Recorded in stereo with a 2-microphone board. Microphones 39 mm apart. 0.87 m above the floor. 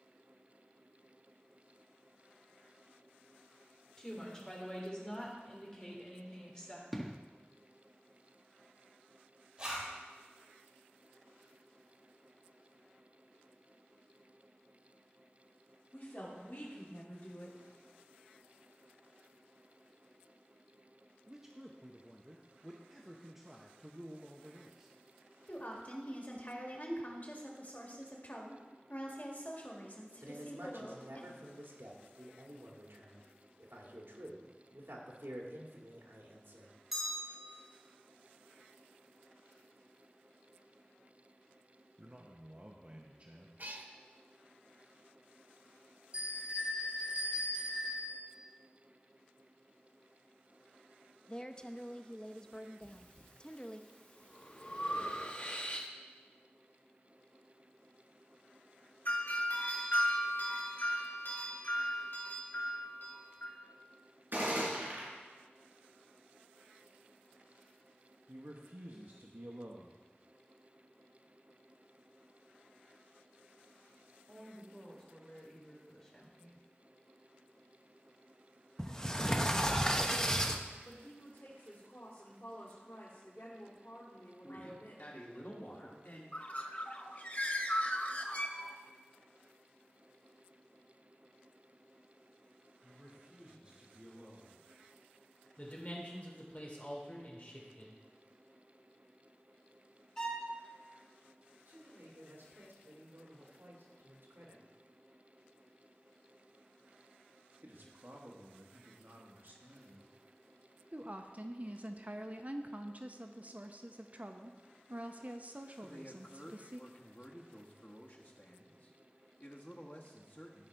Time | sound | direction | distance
4.0 | a woman speaking | 20° left (ahead or behind) | 2.5 m
6.9 | an explosion | centre (ahead or behind) | 0.7 m
9.6 | a zipper | 25° right (ahead or behind) | 4 m
15.9 | a woman speaking | 50° left (ahead or behind) | 2.5 m
21.3 | a man speaking | 10° right (ahead or behind) | 0.7 m
25.5 | a woman speaking | 50° left (ahead or behind) | 1.9 m
30.2 | a man speaking | 80° right | 1.9 m
36.9 | a bell | 5° right (ahead or behind) | 2 m
42.0 | a man speaking | 35° right (ahead or behind) | 0.8 m
43.6 | a cat meowing | 50° right (ahead or behind) | 0.8 m
46.1 | a bell | 35° right (ahead or behind) | 4.5 m
51.3 | a woman speaking | 25° left (ahead or behind) | 0.6 m
52.8 | breathing | 35° left (ahead or behind) | 1.1 m
59.0 | a doorbell | 65° left (ahead or behind) | 3.5 m
64.3 | a gunshot | 60° right (ahead or behind) | 3 m
68.3 | a man speaking | 65° right (ahead or behind) | 0.9 m
74.3 | a woman speaking | 15° left (ahead or behind) | 3 m
78.8 | a sliding door | 15° left (ahead or behind) | 0.7 m
80.8 | a woman speaking | 65° left (ahead or behind) | 2.0 m
84.4 | a man speaking | 55° left (ahead or behind) | 2.0 m
86.3 | a bird | 40° left (ahead or behind) | 0.8 m
92.8 | a man speaking | 30° right (ahead or behind) | 3 m
95.6 | a man speaking | 35° left (ahead or behind) | 2.5 m
100.2 | a violin | 15° left (ahead or behind) | 1.9 m
101.7 | a man speaking | 75° right (ahead or behind) | 2.5 m
107.6 | a man speaking | 55° right (ahead or behind) | 1.5 m
110.9 | a woman speaking | 40° right (ahead or behind) | 0.6 m
115.8 | a man speaking | 50° left (ahead or behind) | 1.0 m